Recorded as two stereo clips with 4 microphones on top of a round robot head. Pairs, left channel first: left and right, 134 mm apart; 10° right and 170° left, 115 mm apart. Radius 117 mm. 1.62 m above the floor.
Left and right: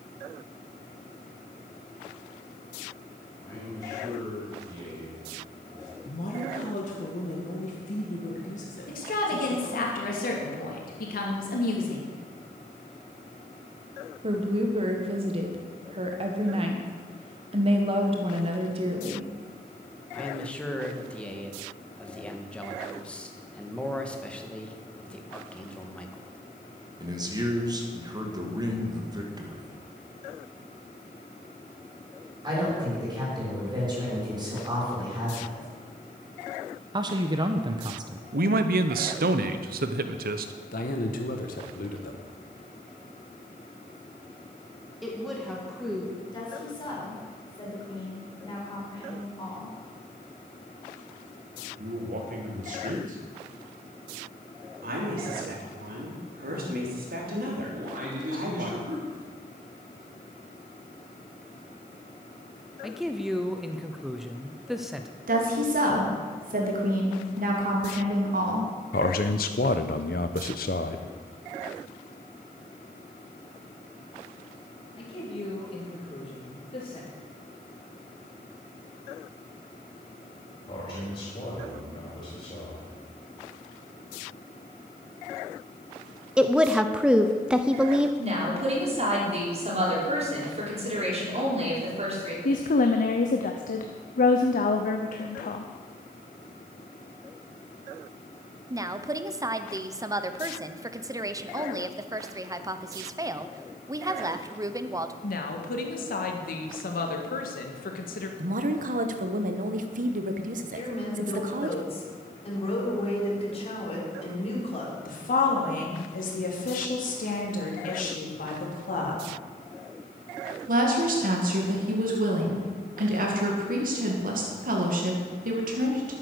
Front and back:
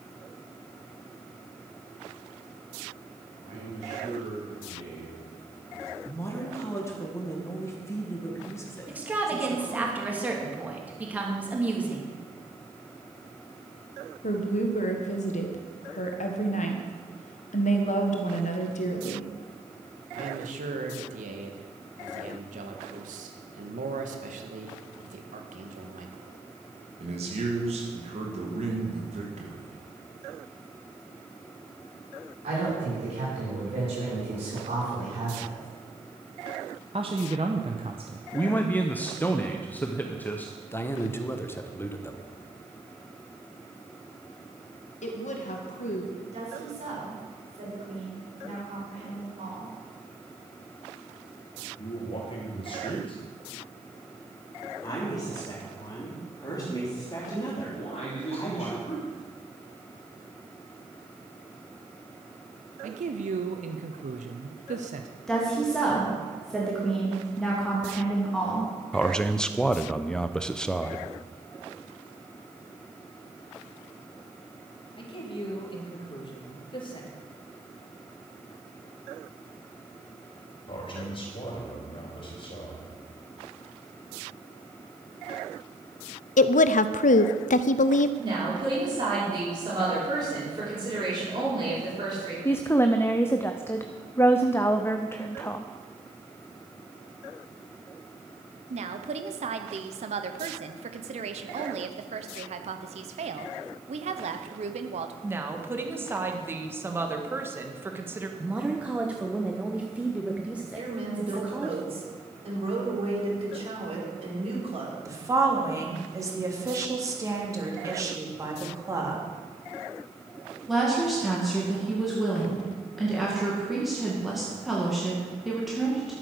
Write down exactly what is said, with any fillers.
Modern college for women only feebly reproduces it. Extravagance, after a certain point, becomes amusing. For Bluebird visited her every night, and they loved one another dearly. I am assured of the aid of the angelic hosts, and more especially of the Archangel Michael. In his ears, he heard the ring of victory. I don't think the captain would venture anything so awfully hazardous. How shall you get on with them, Constant? We might be in the Stone Age, said the hypnotist. Diane and two others have eluded them. It would have proved just so, said the Queen, now comprehending all. You were walking in the streets? I may suspect one. First may suspect another. Why is one? I give you, in conclusion, this sentence. Does he so? Said the Queen, now comprehending all. Tarzan squatted on the opposite side. I give you, in conclusion, this sentence. Tarzan squatted on the opposite side. It would have proved that he believed. Now, putting aside the some other person for consideration only of the first three. These preliminaries adjusted, Rose and Oliver returned home. Now, putting aside the some other person for consideration only if the first three hypotheses fail, we have left Reuben Walt. Now, putting aside the some other person for consider. Modern college for women only feebly reproduces elements of their clothes and rode away to Chowick in New Club. The following is the official standard issued by the club. Lazarus answered that he was willing, and after a priest had blessed the fellowship, they returned to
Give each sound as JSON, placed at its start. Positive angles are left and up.
{"t": 3.4, "sound": "a man speaking", "azimuth_deg": 155, "distance_m": 6.0}
{"t": 6.0, "sound": "a woman speaking", "azimuth_deg": 55, "distance_m": 2.0}
{"t": 8.9, "sound": "a woman speaking", "azimuth_deg": 90, "distance_m": 3.0}
{"t": 14.2, "sound": "a woman speaking", "azimuth_deg": -35, "distance_m": 1.4}
{"t": 20.1, "sound": "a man speaking", "azimuth_deg": 170, "distance_m": 1.6}
{"t": 27.0, "sound": "a man speaking", "azimuth_deg": -150, "distance_m": 2.5}
{"t": 32.4, "sound": "a woman speaking", "azimuth_deg": -150, "distance_m": 6.0}
{"t": 36.9, "sound": "a man speaking", "azimuth_deg": -135, "distance_m": 0.6}
{"t": 38.3, "sound": "a man speaking", "azimuth_deg": -90, "distance_m": 0.7}
{"t": 40.7, "sound": "a man speaking", "azimuth_deg": 60, "distance_m": 1.2}
{"t": 45.0, "sound": "a woman speaking", "azimuth_deg": 0, "distance_m": 2.0}
{"t": 46.3, "sound": "a woman speaking", "azimuth_deg": 145, "distance_m": 5.5}
{"t": 51.8, "sound": "a man speaking", "azimuth_deg": -60, "distance_m": 2.0}
{"t": 54.8, "sound": "a woman speaking", "azimuth_deg": -80, "distance_m": 3.0}
{"t": 57.7, "sound": "a man speaking", "azimuth_deg": -60, "distance_m": 3.5}
{"t": 62.8, "sound": "a man speaking", "azimuth_deg": 180, "distance_m": 0.8}
{"t": 65.3, "sound": "a woman speaking", "azimuth_deg": -100, "distance_m": 3.0}
{"t": 68.9, "sound": "a man speaking", "azimuth_deg": 70, "distance_m": 0.5}
{"t": 75.0, "sound": "a man speaking", "azimuth_deg": 35, "distance_m": 3.0}
{"t": 80.7, "sound": "a man speaking", "azimuth_deg": 25, "distance_m": 5.0}
{"t": 86.4, "sound": "a woman speaking", "azimuth_deg": -5, "distance_m": 0.5}
{"t": 88.2, "sound": "a woman speaking", "azimuth_deg": -130, "distance_m": 4.5}
{"t": 92.5, "sound": "a woman speaking", "azimuth_deg": 60, "distance_m": 0.7}
{"t": 98.7, "sound": "a woman speaking", "azimuth_deg": -155, "distance_m": 0.9}
{"t": 105.2, "sound": "a woman speaking", "azimuth_deg": 100, "distance_m": 1.6}
{"t": 108.4, "sound": "a woman speaking", "azimuth_deg": -110, "distance_m": 1.0}
{"t": 110.8, "sound": "a woman speaking", "azimuth_deg": 135, "distance_m": 4.5}
{"t": 115.0, "sound": "a woman speaking", "azimuth_deg": 105, "distance_m": 3.0}
{"t": 120.7, "sound": "a woman speaking", "azimuth_deg": -100, "distance_m": 2.0}